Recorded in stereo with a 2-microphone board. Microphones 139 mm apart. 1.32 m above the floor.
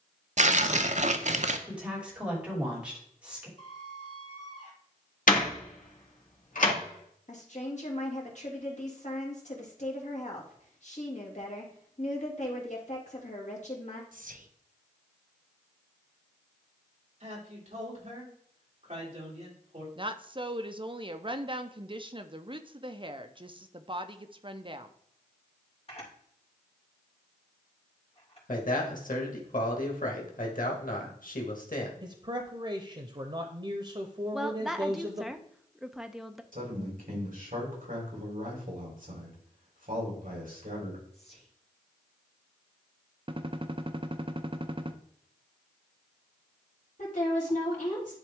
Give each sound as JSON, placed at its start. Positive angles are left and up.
{"t": 0.4, "sound": "tearing paper", "side_deg": -55, "distance_m": 0.6}
{"t": 1.7, "sound": "a woman speaking", "side_deg": -10, "distance_m": 2.5}
{"t": 3.6, "sound": "a squeak", "side_deg": 50, "distance_m": 3.0}
{"t": 5.3, "sound": "a door slam", "side_deg": 65, "distance_m": 1.6}
{"t": 7.3, "sound": "a woman speaking", "side_deg": 55, "distance_m": 2.0}
{"t": 14.1, "sound": "whispering", "side_deg": -70, "distance_m": 0.9}
{"t": 17.2, "sound": "a man speaking", "side_deg": -50, "distance_m": 3.5}
{"t": 20.0, "sound": "a woman speaking", "side_deg": -35, "distance_m": 0.6}
{"t": 25.9, "sound": "a camera shutter", "side_deg": 45, "distance_m": 2.5}
{"t": 28.5, "sound": "a man speaking", "side_deg": 70, "distance_m": 1.5}
{"t": 32.0, "sound": "a man speaking", "side_deg": -35, "distance_m": 0.7}
{"t": 34.3, "sound": "a woman speaking", "side_deg": -5, "distance_m": 0.6}
{"t": 36.5, "sound": "a man speaking", "side_deg": -65, "distance_m": 4.0}
{"t": 41.1, "sound": "whispering", "side_deg": 50, "distance_m": 2.5}
{"t": 43.3, "sound": "a gunshot", "side_deg": -40, "distance_m": 0.6}
{"t": 47.0, "sound": "a woman speaking", "side_deg": 55, "distance_m": 3.0}